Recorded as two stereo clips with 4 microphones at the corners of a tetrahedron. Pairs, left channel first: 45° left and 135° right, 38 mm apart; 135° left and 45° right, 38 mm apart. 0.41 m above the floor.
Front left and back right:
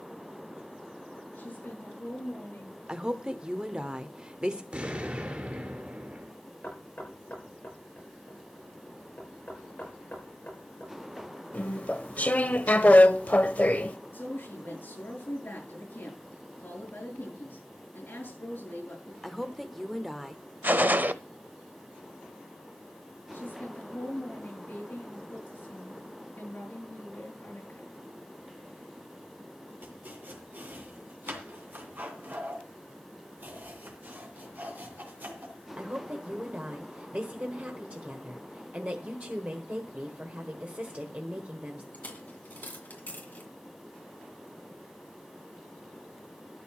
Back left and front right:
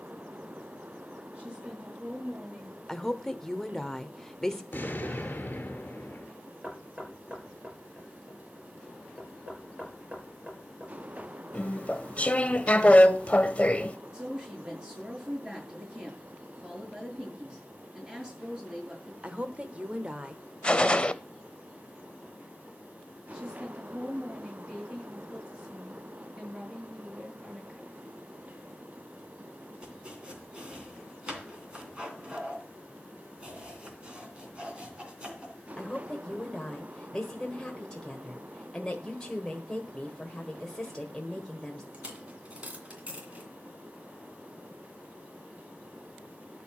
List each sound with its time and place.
1.3 s a woman speaking: 20° left, 8 m
2.9 s a woman speaking: 160° right, 0.8 m
4.7 s an explosion: 175° left, 1.8 m
6.6 s knocking: 10° left, 5.5 m
11.5 s chewing: 85° left, 0.8 m
14.1 s a woman speaking: 30° left, 8 m
19.2 s a woman speaking: 45° right, 1.1 m
20.6 s a gunshot: 160° right, 0.5 m
23.3 s a woman speaking: 25° left, 7 m
29.8 s chopping: 105° right, 2.5 m
35.8 s a woman speaking: 155° right, 1.3 m
41.9 s a dropped coin: 10° left, 2 m